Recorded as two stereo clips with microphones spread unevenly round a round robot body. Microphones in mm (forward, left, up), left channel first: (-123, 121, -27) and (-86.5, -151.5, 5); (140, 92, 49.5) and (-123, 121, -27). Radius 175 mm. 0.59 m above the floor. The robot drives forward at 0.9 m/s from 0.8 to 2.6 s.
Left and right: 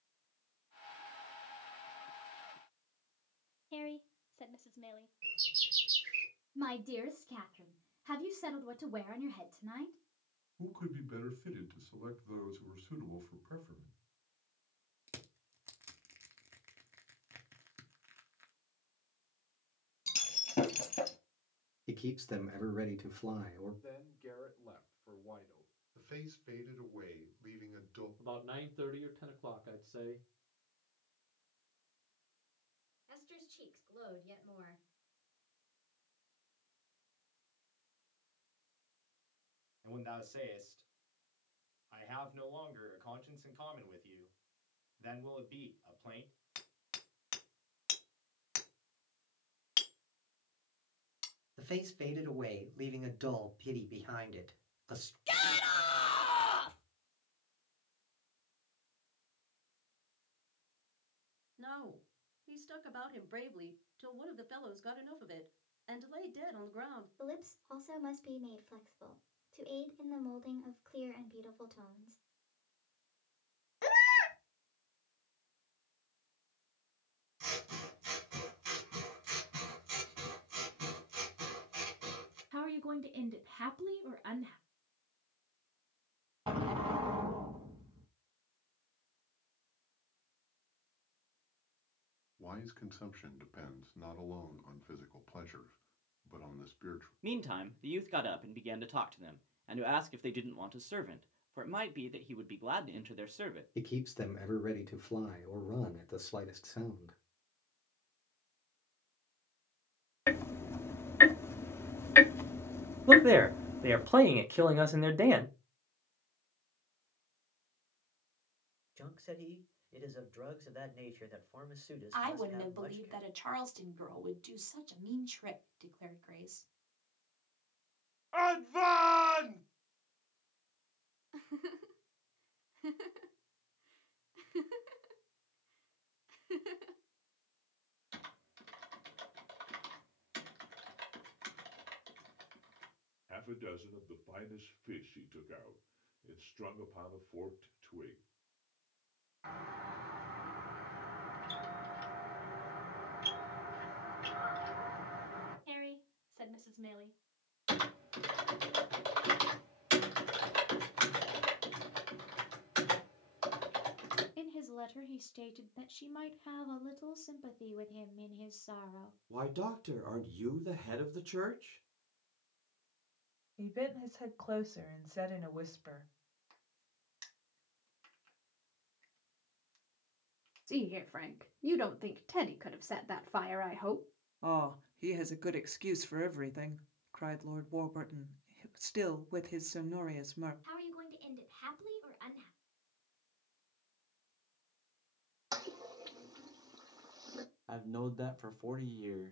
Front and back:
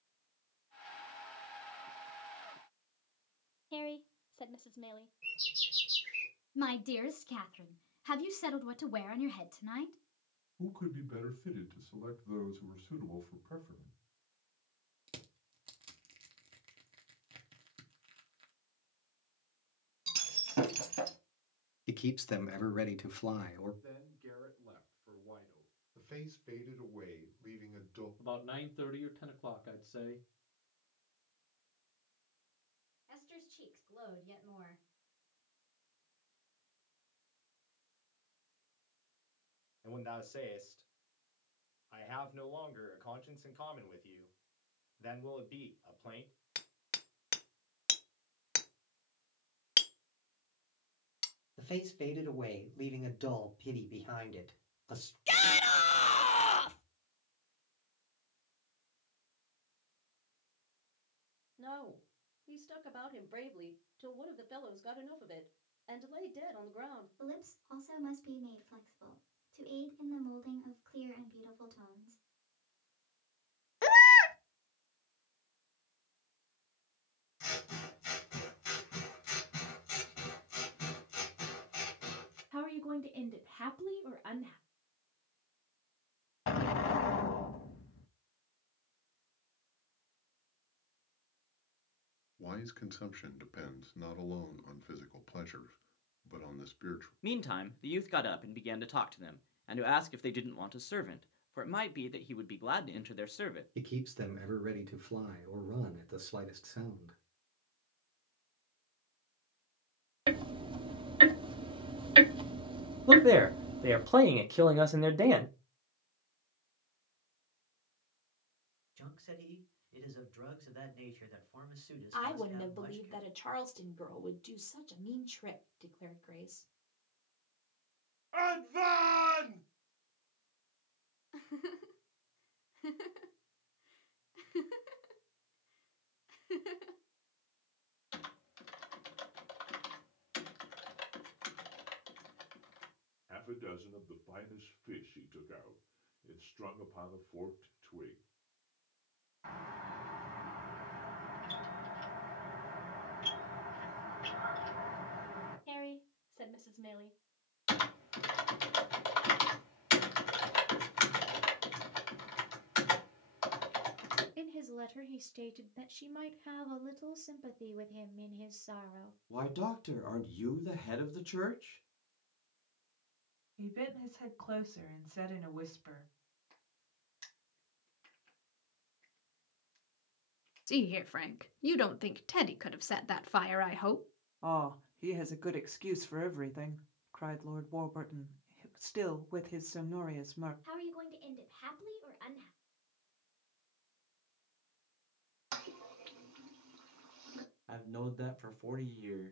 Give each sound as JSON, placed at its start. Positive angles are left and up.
{"t": 3.7, "sound": "a woman speaking", "azimuth_deg": 80, "distance_m": 0.6}
{"t": 5.2, "sound": "a bird", "azimuth_deg": -120, "distance_m": 3.5}
{"t": 6.5, "sound": "a woman speaking", "azimuth_deg": 5, "distance_m": 0.8}
{"t": 10.6, "sound": "a man speaking", "azimuth_deg": -110, "distance_m": 3.0}
{"t": 15.1, "sound": "crushing", "azimuth_deg": -165, "distance_m": 1.0}
{"t": 20.1, "sound": "breaking glass", "azimuth_deg": 165, "distance_m": 2.5}
{"t": 21.9, "sound": "a man speaking", "azimuth_deg": 0, "distance_m": 0.8}
{"t": 23.8, "sound": "a man speaking", "azimuth_deg": 175, "distance_m": 2.5}
{"t": 25.9, "sound": "a man speaking", "azimuth_deg": -110, "distance_m": 2.5}
{"t": 28.2, "sound": "a man speaking", "azimuth_deg": -50, "distance_m": 0.9}
{"t": 33.1, "sound": "a woman speaking", "azimuth_deg": -125, "distance_m": 3.0}
{"t": 39.8, "sound": "a man speaking", "azimuth_deg": -55, "distance_m": 1.6}
{"t": 46.5, "sound": "hammering", "azimuth_deg": 50, "distance_m": 1.1}
{"t": 51.6, "sound": "a man speaking", "azimuth_deg": -85, "distance_m": 1.5}
{"t": 55.3, "sound": "a shout", "azimuth_deg": 70, "distance_m": 0.6}
{"t": 61.6, "sound": "a woman speaking", "azimuth_deg": -125, "distance_m": 1.5}
{"t": 67.2, "sound": "a woman speaking", "azimuth_deg": -170, "distance_m": 2.5}
{"t": 73.8, "sound": "a baby crying", "azimuth_deg": 35, "distance_m": 0.8}
{"t": 77.4, "sound": "scissors", "azimuth_deg": -50, "distance_m": 2.0}
{"t": 82.5, "sound": "a woman speaking", "azimuth_deg": -125, "distance_m": 1.1}
{"t": 86.5, "sound": "an explosion", "azimuth_deg": -15, "distance_m": 0.7}
{"t": 92.4, "sound": "a man speaking", "azimuth_deg": 30, "distance_m": 0.9}
{"t": 97.2, "sound": "a man speaking", "azimuth_deg": -40, "distance_m": 0.6}
{"t": 103.8, "sound": "a man speaking", "azimuth_deg": 175, "distance_m": 1.3}
{"t": 110.3, "sound": "ticking", "azimuth_deg": 160, "distance_m": 0.7}
{"t": 113.1, "sound": "a man speaking", "azimuth_deg": -165, "distance_m": 1.0}
{"t": 119.0, "sound": "a man speaking", "azimuth_deg": -165, "distance_m": 2.5}
{"t": 122.1, "sound": "a woman speaking", "azimuth_deg": -85, "distance_m": 1.4}
{"t": 128.3, "sound": "a shout", "azimuth_deg": -175, "distance_m": 1.4}
{"t": 131.3, "sound": "a giggle", "azimuth_deg": -55, "distance_m": 0.6}
{"t": 138.1, "sound": "typing on a keyboard", "azimuth_deg": -40, "distance_m": 1.2}
{"t": 143.3, "sound": "a man speaking", "azimuth_deg": -135, "distance_m": 1.5}
{"t": 149.4, "sound": "a doorbell", "azimuth_deg": -135, "distance_m": 3.5}
{"t": 155.7, "sound": "a woman speaking", "azimuth_deg": -80, "distance_m": 2.0}
{"t": 157.7, "sound": "typing on a keyboard", "azimuth_deg": -45, "distance_m": 1.8}
{"t": 164.4, "sound": "a woman speaking", "azimuth_deg": 155, "distance_m": 1.2}
{"t": 169.3, "sound": "a man speaking", "azimuth_deg": -55, "distance_m": 1.0}
{"t": 173.6, "sound": "a woman speaking", "azimuth_deg": -160, "distance_m": 2.5}
{"t": 176.5, "sound": "a crack", "azimuth_deg": -110, "distance_m": 2.5}
{"t": 180.7, "sound": "a woman speaking", "azimuth_deg": 5, "distance_m": 0.6}
{"t": 184.4, "sound": "a woman speaking", "azimuth_deg": -130, "distance_m": 0.8}
{"t": 190.6, "sound": "a woman speaking", "azimuth_deg": -105, "distance_m": 2.0}
{"t": 195.5, "sound": "a toilet flushing", "azimuth_deg": -160, "distance_m": 0.9}
{"t": 197.7, "sound": "a man speaking", "azimuth_deg": -160, "distance_m": 1.5}